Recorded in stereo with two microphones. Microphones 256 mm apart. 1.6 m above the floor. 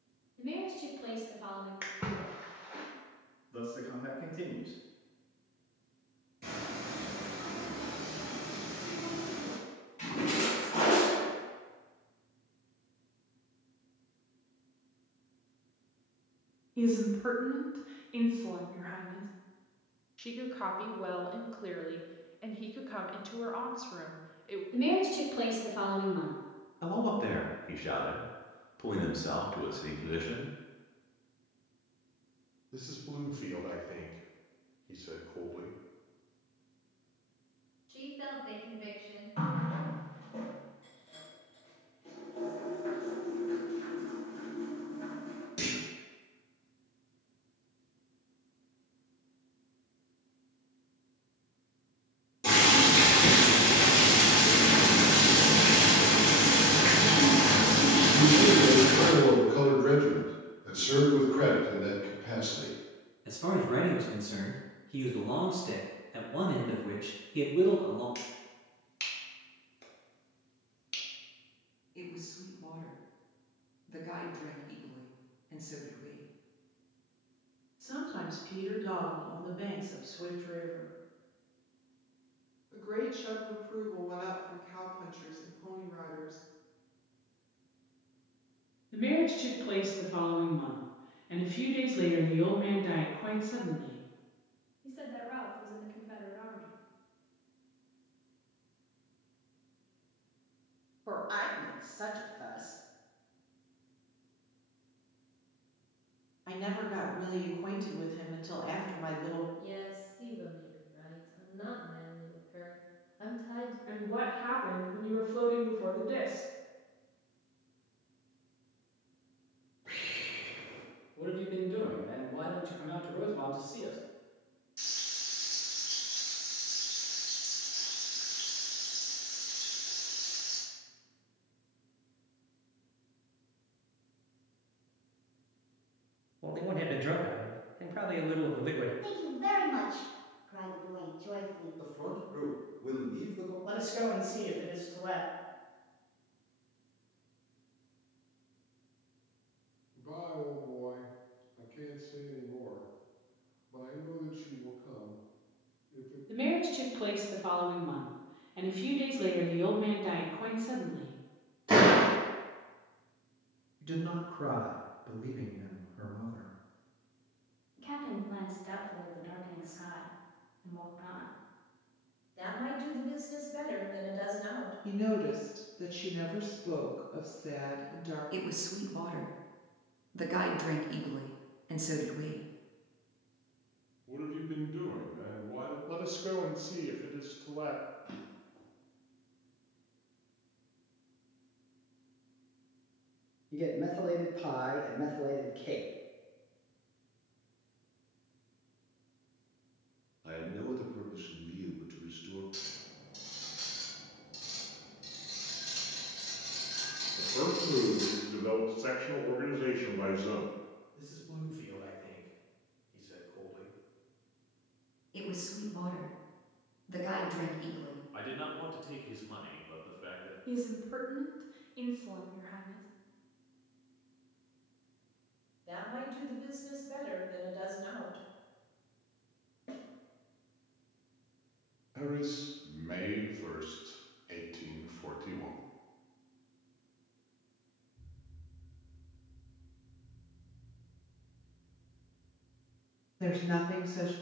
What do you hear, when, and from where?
0.4 s a woman speaking: 85° right, 1.4 m; by 1.7 s 10° right (ahead or behind), 1.6 m
1.8 s a splash: 5° right (ahead or behind), 0.6 m
3.5 s a man speaking: 80° right, 1.9 m
6.4 s footsteps: 40° right (ahead or behind), 1.9 m; by 9.6 s 20° right (ahead or behind), 2.5 m
10.0 s a splash: 30° left (ahead or behind), 0.9 m
16.8 s a woman speaking: 5° right (ahead or behind), 0.7 m
20.2 s a woman speaking: 5° left (ahead or behind), 0.5 m
24.7 s a woman speaking: 85° left, 0.8 m
26.8 s a man speaking: 40° left (ahead or behind), 0.6 m
32.7 s a man speaking: 15° right (ahead or behind), 0.7 m
37.9 s a woman speaking: 55° right (ahead or behind), 1.3 m
39.4 s a running tap: 25° left (ahead or behind), 0.6 m
45.6 s a clunk: 45° left (ahead or behind), 1.0 m
52.4 s boiling: 15° left (ahead or behind), 1.2 m
58.1 s a man speaking: 65° right (ahead or behind), 1.6 m
63.2 s a man speaking: 80° right, 1.0 m
68.2 s a finger snap: 40° left (ahead or behind), 0.6 m
72.0 s a woman speaking: 35° left (ahead or behind), 1.1 m
77.8 s a woman speaking: 55° right (ahead or behind), 1.9 m
82.7 s a woman speaking: centre (ahead or behind), 1.1 m
88.9 s a woman speaking: 50° left (ahead or behind), 0.8 m
94.8 s a woman speaking: centre (ahead or behind), 1.8 m
101.1 s a woman speaking: 15° right (ahead or behind), 0.7 m
106.5 s a woman speaking: 15° left (ahead or behind), 0.8 m
109.5 s a woman speaking: 25° left (ahead or behind), 0.8 m
113.9 s a woman speaking: 65° right (ahead or behind), 1.2 m
119.8 s a bird: 20° right (ahead or behind), 1.8 m
121.2 s a man speaking: 45° left (ahead or behind), 0.8 m
124.8 s frying: 45° right (ahead or behind), 1.9 m
136.4 s a man speaking: 45° right (ahead or behind), 0.6 m
139.0 s a woman speaking: 65° right (ahead or behind), 1.5 m
141.8 s a man speaking: 50° right (ahead or behind), 1.4 m
143.6 s a man speaking: 25° right (ahead or behind), 1.6 m
149.9 s a man speaking: 70° left (ahead or behind), 1.1 m
156.3 s a woman speaking: 20° right (ahead or behind), 0.6 m
161.7 s a door slam: 20° right (ahead or behind), 1.0 m
163.8 s a man speaking: 55° right (ahead or behind), 0.6 m
167.8 s a woman speaking: 55° right (ahead or behind), 1.8 m
172.4 s a woman speaking: 40° right (ahead or behind), 1.8 m
174.8 s a woman speaking: 75° right (ahead or behind), 1.4 m
178.3 s a woman speaking: 55° right (ahead or behind), 0.5 m
184.1 s a man speaking: 40° right (ahead or behind), 0.8 m
185.9 s a man speaking: 25° right (ahead or behind), 0.5 m
188.1 s a drawer: 15° right (ahead or behind), 0.8 m
193.5 s a man speaking: 5° right (ahead or behind), 1.3 m
200.2 s a man speaking: 40° right (ahead or behind), 0.6 m
202.5 s a clink: 60° left (ahead or behind), 1.2 m
207.2 s a man speaking: 70° right (ahead or behind), 1.1 m
211.0 s a man speaking: 65° right (ahead or behind), 1.6 m
215.1 s a woman speaking: 55° left (ahead or behind), 1.0 m
218.1 s a man speaking: 75° right (ahead or behind), 1.0 m
220.5 s a woman speaking: 15° right (ahead or behind), 0.6 m
225.7 s a woman speaking: 25° right (ahead or behind), 1.3 m
229.7 s a snare drum: 40° left (ahead or behind), 0.6 m
231.9 s a man speaking: 15° right (ahead or behind), 0.7 m
238.0 s an explosion: 5° left (ahead or behind), 1.0 m
243.2 s a woman speaking: 5° left (ahead or behind), 1.5 m